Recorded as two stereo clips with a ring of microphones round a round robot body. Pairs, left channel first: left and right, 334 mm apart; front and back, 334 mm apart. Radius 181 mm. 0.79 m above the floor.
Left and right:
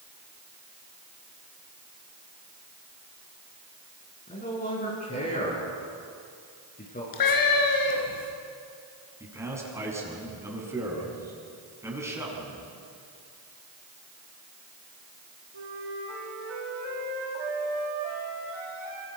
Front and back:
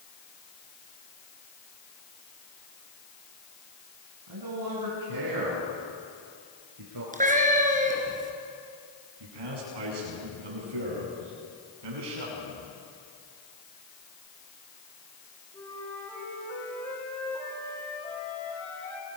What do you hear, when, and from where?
4.3 s a man speaking: 155° left, 6.5 m
7.1 s a cat meowing: 115° left, 3.5 m
9.2 s a man speaking: 170° right, 8 m
15.5 s a flute: 80° right, 8.5 m